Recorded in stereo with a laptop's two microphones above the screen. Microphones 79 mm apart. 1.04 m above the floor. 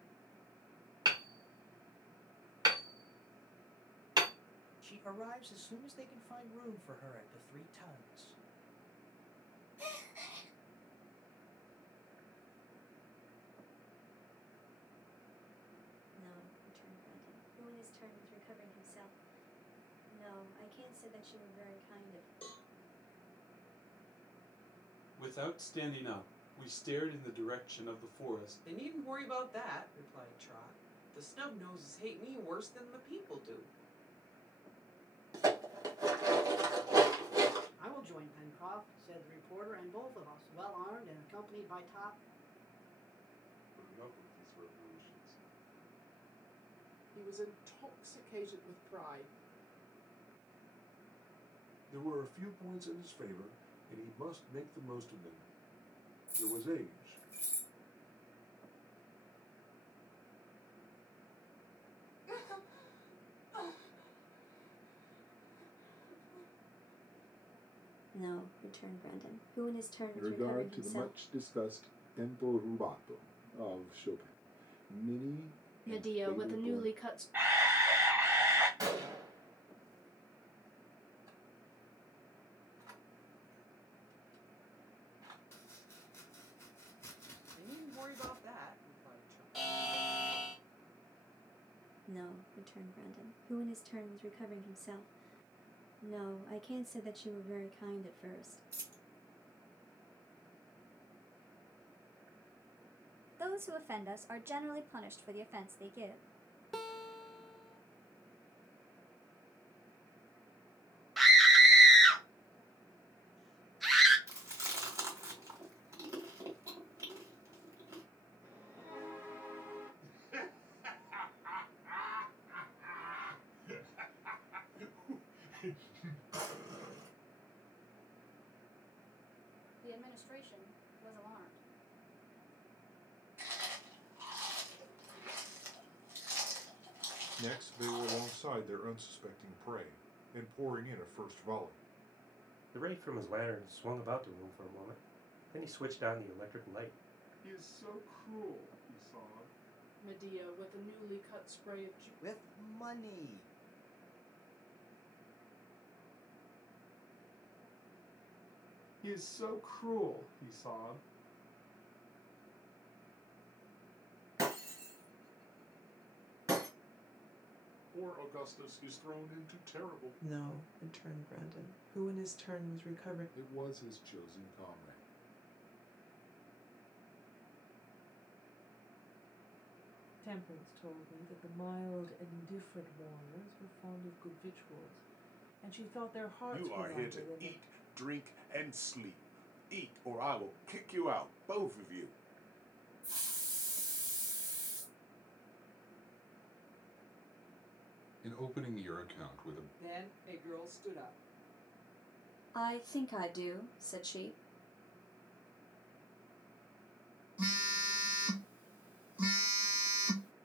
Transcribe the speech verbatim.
She arrives as soon as they can find room for her at the Three Tons. No, returned Brandon, who in his turn was recovering himself. No, I can't say that you were very kind of... Without standing up, we stared in the direction of the forest. They needn't worry about that, replied Trot. The Snub-Noses hate me worse than the people do. I will join Pencroft, said the reporter, and both of us, well armed and accompanied by Top. Enough of these revolutions. He was intoxicated with pride. There were a few points in his favor, and he must make the most of them. There was age. No, returned Brandon, who in his turn was recovering himself. In regard to the much-discussed Tempo Rubato of Chopin, Minnie... Medea with a newly cut... about that, replied Trot. No, returned Brandon, who in his turn was recovering himself. No, I can't say that you were very kind at first. Those who offend us are generally punished for the offense they give. The administration was alarmed. Next, they were alongside their unsuspecting prey, and pouring in a first volley. The ray from his lantern swung about the room for a moment. Then he switched on the electric light. He is so cruel, he sobbed. Medea with a newly cut spray of juice. With money. He is so cruel, he sobbed. Poor Augustus is thrown into terrible... No, returned Brandon, who in his turn was recovering... It was his chosen comrade. Temperance told me that the mild and indifferent mourners were fond of good victuals, and she thought their hearts were lighter than... You are here to eat, drink, and sleep. Eat, or I will kick you out, both of you. In opening your account with a... Then a girl stood up. I think I do, said she.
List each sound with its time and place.
1.1 s hammering: 60° right (ahead or behind), 1.1 m
4.8 s a man speaking: centre (ahead or behind), 0.7 m
9.8 s a gasp: 25° right (ahead or behind), 1.1 m
16.1 s a woman speaking: 5° right (ahead or behind), 1.8 m
22.4 s a cowbell: 15° left (ahead or behind), 1.3 m
25.2 s a man speaking: 55° left (ahead or behind), 1.1 m
28.6 s a woman speaking: 5° right (ahead or behind), 1.8 m
35.3 s dishes clattering: 50° right (ahead or behind), 1.2 m
37.8 s a man speaking: 10° right (ahead or behind), 1.7 m
43.8 s a man speaking: 45° right (ahead or behind), 1.7 m
47.1 s a woman speaking: 30° right (ahead or behind), 1.5 m
51.9 s a man speaking: 45° right (ahead or behind), 0.9 m
56.3 s keys jangling: 30° left (ahead or behind), 0.7 m
62.3 s a gasp: 35° left (ahead or behind), 1.0 m
68.1 s a woman speaking: 65° left (ahead or behind), 0.9 m
70.2 s a man speaking: 20° right (ahead or behind), 1.4 m
75.9 s a woman speaking: 10° left (ahead or behind), 1.0 m
77.3 s a camera shutter: 25° right (ahead or behind), 1.2 m
78.8 s a gunshot: 50° right (ahead or behind), 1.9 m
85.5 s chopping: 35° left (ahead or behind), 1.1 m
87.5 s a woman speaking: 35° right (ahead or behind), 1.4 m
89.5 s a buzzer: centre (ahead or behind), 1.4 m
92.1 s a woman speaking: centre (ahead or behind), 0.9 m
98.7 s a dropped coin: 40° right (ahead or behind), 2.0 m
103.4 s a woman speaking: 30° right (ahead or behind), 0.6 m
106.7 s a guitar: centre (ahead or behind), 0.6 m
111.2 s a scream: centre (ahead or behind), 0.5 m
114.3 s chewing: 40° right (ahead or behind), 1.6 m
118.4 s a bell: 25° right (ahead or behind), 1.2 m
120.0 s laughter: 20° right (ahead or behind), 0.8 m
126.3 s a drawer: 50° right (ahead or behind), 1.9 m
129.8 s a woman speaking: 40° right (ahead or behind), 1.8 m
133.4 s chewing: 30° right (ahead or behind), 1.1 m
137.4 s a man speaking: 75° right (ahead or behind), 0.8 m
142.7 s a man speaking: 45° right (ahead or behind), 0.8 m
147.4 s a man speaking: 5° left (ahead or behind), 2 m
150.0 s a woman speaking: 40° right (ahead or behind), 1.7 m
152.2 s a man speaking: 40° left (ahead or behind), 0.6 m
159.0 s a man speaking: 60° left (ahead or behind), 0.9 m
164.4 s breaking glass: 45° right (ahead or behind), 2 m
167.9 s a man speaking: 35° right (ahead or behind), 1.6 m
170.2 s a woman speaking: 5° right (ahead or behind), 0.7 m
173.3 s a man speaking: 70° left (ahead or behind), 0.8 m
180.2 s a woman speaking: 25° left (ahead or behind), 1.4 m
186.5 s a man speaking: 35° right (ahead or behind), 0.5 m
193.0 s a hiss: 60° right (ahead or behind), 1.4 m
198.2 s a man speaking: 10° left (ahead or behind), 0.6 m
199.8 s a woman speaking: 30° right (ahead or behind), 0.8 m
202.5 s a woman speaking: 60° left (ahead or behind), 0.8 m
207.4 s a phone buzzing: 20° right (ahead or behind), 1.0 m